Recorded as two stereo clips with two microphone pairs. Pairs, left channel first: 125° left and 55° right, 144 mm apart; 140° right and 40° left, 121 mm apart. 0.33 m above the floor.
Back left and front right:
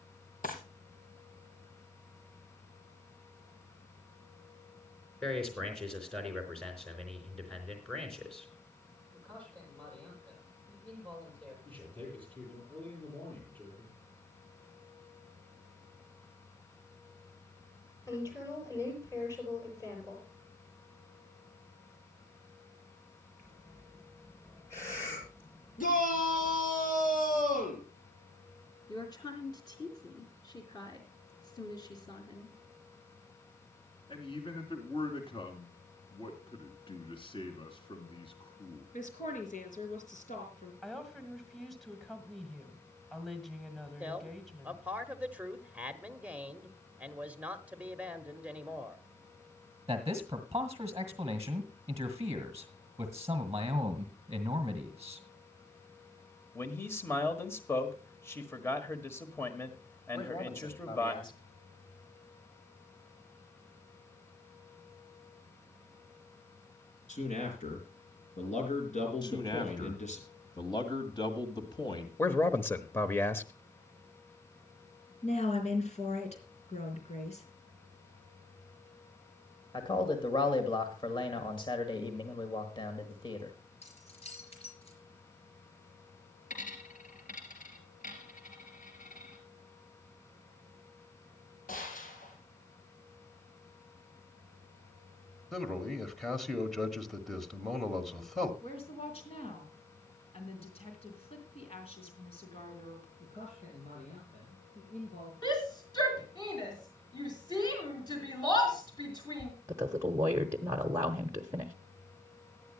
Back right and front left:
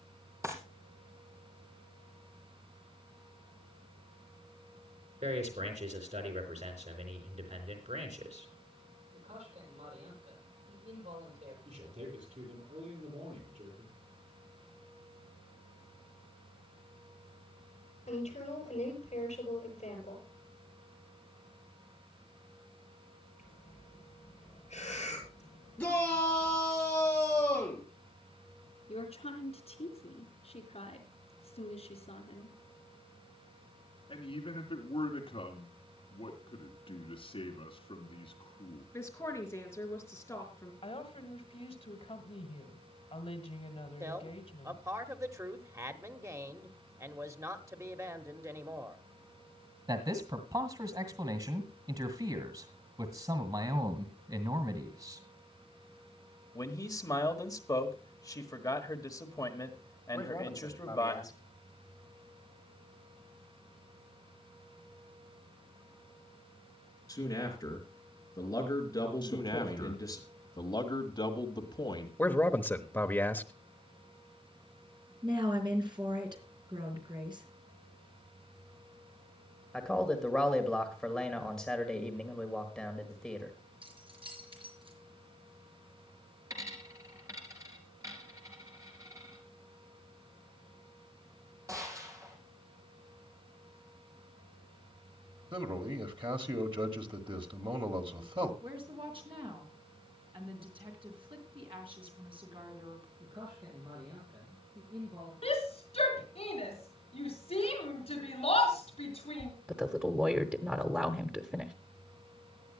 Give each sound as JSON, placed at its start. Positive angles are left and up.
{"t": 0.4, "sound": "a drawer", "azimuth_deg": 105, "distance_m": 2.5}
{"t": 5.2, "sound": "a man speaking", "azimuth_deg": 40, "distance_m": 4.5}
{"t": 9.1, "sound": "a man speaking", "azimuth_deg": 45, "distance_m": 9.5}
{"t": 11.7, "sound": "a man speaking", "azimuth_deg": 50, "distance_m": 10.0}
{"t": 18.1, "sound": "a woman speaking", "azimuth_deg": -170, "distance_m": 8.0}
{"t": 23.4, "sound": "breathing", "azimuth_deg": -165, "distance_m": 7.5}
{"t": 25.8, "sound": "a shout", "azimuth_deg": 140, "distance_m": 5.0}
{"t": 28.9, "sound": "a woman speaking", "azimuth_deg": -170, "distance_m": 4.0}
{"t": 34.1, "sound": "a man speaking", "azimuth_deg": 180, "distance_m": 3.5}
{"t": 38.9, "sound": "a woman speaking", "azimuth_deg": 150, "distance_m": 4.0}
{"t": 40.8, "sound": "a woman speaking", "azimuth_deg": -145, "distance_m": 1.9}
{"t": 44.0, "sound": "a man speaking", "azimuth_deg": 10, "distance_m": 1.2}
{"t": 49.9, "sound": "a man speaking", "azimuth_deg": 5, "distance_m": 1.7}
{"t": 56.5, "sound": "a man speaking", "azimuth_deg": -175, "distance_m": 1.4}
{"t": 60.1, "sound": "a man speaking", "azimuth_deg": 170, "distance_m": 2.0}
{"t": 67.1, "sound": "a man speaking", "azimuth_deg": 160, "distance_m": 4.0}
{"t": 69.2, "sound": "a man speaking", "azimuth_deg": 175, "distance_m": 2.0}
{"t": 72.2, "sound": "a man speaking", "azimuth_deg": 175, "distance_m": 0.9}
{"t": 75.2, "sound": "a woman speaking", "azimuth_deg": 90, "distance_m": 4.0}
{"t": 79.7, "sound": "a man speaking", "azimuth_deg": 140, "distance_m": 1.6}
{"t": 83.8, "sound": "keys jangling", "azimuth_deg": 80, "distance_m": 4.5}
{"t": 86.5, "sound": "a dropped coin", "azimuth_deg": 100, "distance_m": 2.5}
{"t": 91.7, "sound": "a gunshot", "azimuth_deg": 100, "distance_m": 3.5}
{"t": 95.5, "sound": "a man speaking", "azimuth_deg": 35, "distance_m": 1.5}
{"t": 98.6, "sound": "a woman speaking", "azimuth_deg": 80, "distance_m": 4.0}
{"t": 103.2, "sound": "a man speaking", "azimuth_deg": 90, "distance_m": 4.0}
{"t": 105.4, "sound": "a shout", "azimuth_deg": -175, "distance_m": 5.0}
{"t": 109.7, "sound": "a woman speaking", "azimuth_deg": -25, "distance_m": 1.0}